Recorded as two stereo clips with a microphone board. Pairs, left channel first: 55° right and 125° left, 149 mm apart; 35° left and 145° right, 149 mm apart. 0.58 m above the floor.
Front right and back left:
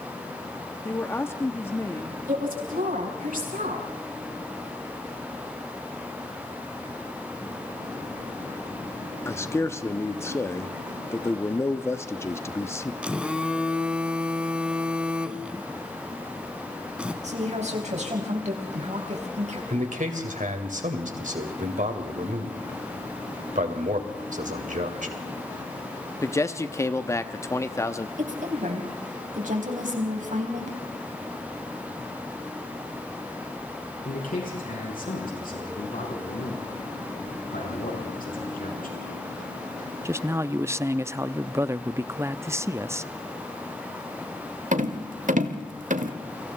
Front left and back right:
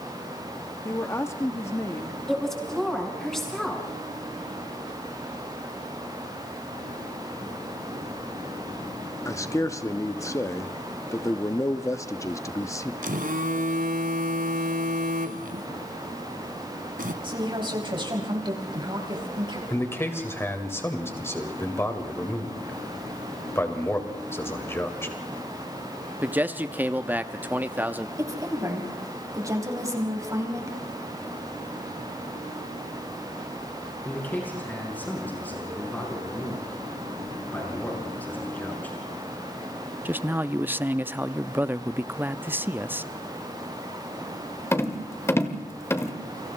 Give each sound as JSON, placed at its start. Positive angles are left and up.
{"t": 0.8, "sound": "a woman speaking", "azimuth_deg": -5, "distance_m": 1.2}
{"t": 2.3, "sound": "a woman speaking", "azimuth_deg": 120, "distance_m": 6.0}
{"t": 9.2, "sound": "a man speaking", "azimuth_deg": -5, "distance_m": 1.0}
{"t": 13.0, "sound": "a phone buzzing", "azimuth_deg": -155, "distance_m": 1.4}
{"t": 17.2, "sound": "a woman speaking", "azimuth_deg": 160, "distance_m": 4.0}
{"t": 19.7, "sound": "a man speaking", "azimuth_deg": 105, "distance_m": 3.0}
{"t": 26.2, "sound": "a man speaking", "azimuth_deg": -90, "distance_m": 1.0}
{"t": 28.2, "sound": "a woman speaking", "azimuth_deg": 150, "distance_m": 4.0}
{"t": 34.0, "sound": "a man speaking", "azimuth_deg": -45, "distance_m": 6.0}
{"t": 40.0, "sound": "a man speaking", "azimuth_deg": 160, "distance_m": 0.6}
{"t": 44.7, "sound": "a rattle", "azimuth_deg": 105, "distance_m": 1.6}